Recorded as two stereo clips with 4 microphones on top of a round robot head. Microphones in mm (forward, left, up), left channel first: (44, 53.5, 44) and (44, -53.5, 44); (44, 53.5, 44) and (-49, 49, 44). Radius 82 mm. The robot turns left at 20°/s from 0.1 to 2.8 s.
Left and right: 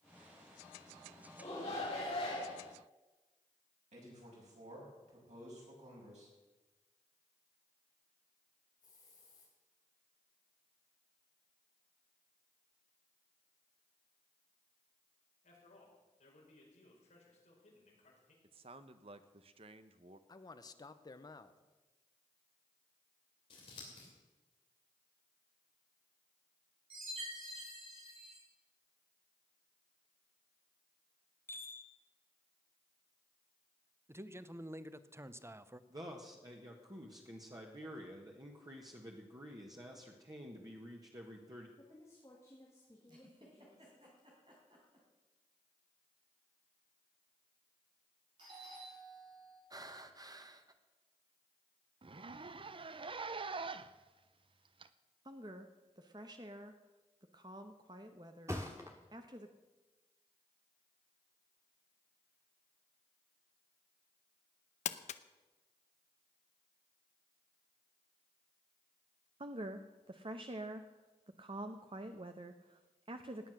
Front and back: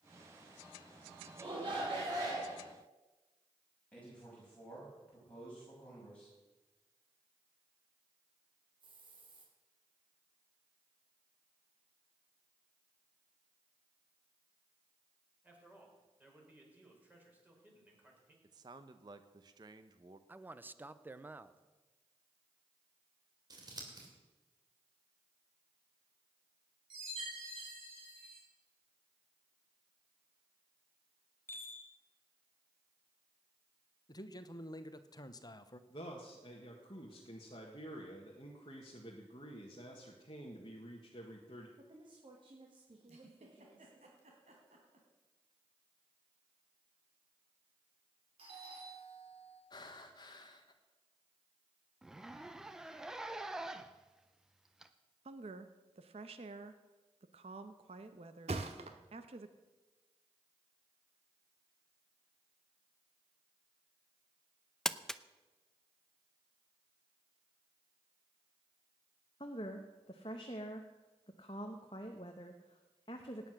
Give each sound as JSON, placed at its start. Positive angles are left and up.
{"t": 1.4, "sound": "a shout", "azimuth_deg": 160, "distance_m": 4.0}
{"t": 3.9, "sound": "a man speaking", "azimuth_deg": -80, "distance_m": 6.5}
{"t": 8.8, "sound": "a hiss", "azimuth_deg": 155, "distance_m": 3.5}
{"t": 15.4, "sound": "a man speaking", "azimuth_deg": 110, "distance_m": 5.0}
{"t": 18.4, "sound": "a man speaking", "azimuth_deg": -125, "distance_m": 0.8}
{"t": 20.3, "sound": "a man speaking", "azimuth_deg": 120, "distance_m": 0.9}
{"t": 23.5, "sound": "scissors", "azimuth_deg": 140, "distance_m": 3.5}
{"t": 26.9, "sound": "a chime", "azimuth_deg": -130, "distance_m": 7.0}
{"t": 31.5, "sound": "a chime", "azimuth_deg": 40, "distance_m": 1.0}
{"t": 34.1, "sound": "a man speaking", "azimuth_deg": -30, "distance_m": 0.8}
{"t": 35.9, "sound": "a man speaking", "azimuth_deg": -40, "distance_m": 1.6}
{"t": 41.8, "sound": "a woman speaking", "azimuth_deg": 155, "distance_m": 2.0}
{"t": 43.1, "sound": "a giggle", "azimuth_deg": -150, "distance_m": 3.0}
{"t": 48.4, "sound": "a doorbell", "azimuth_deg": -145, "distance_m": 4.5}
{"t": 49.7, "sound": "breathing", "azimuth_deg": -40, "distance_m": 1.1}
{"t": 52.0, "sound": "a zipper", "azimuth_deg": -95, "distance_m": 0.6}
{"t": 55.2, "sound": "a woman speaking", "azimuth_deg": -150, "distance_m": 0.8}
{"t": 58.5, "sound": "a thud", "azimuth_deg": -160, "distance_m": 0.9}
{"t": 64.8, "sound": "crumpling", "azimuth_deg": 90, "distance_m": 0.6}
{"t": 69.4, "sound": "a woman speaking", "azimuth_deg": -50, "distance_m": 0.8}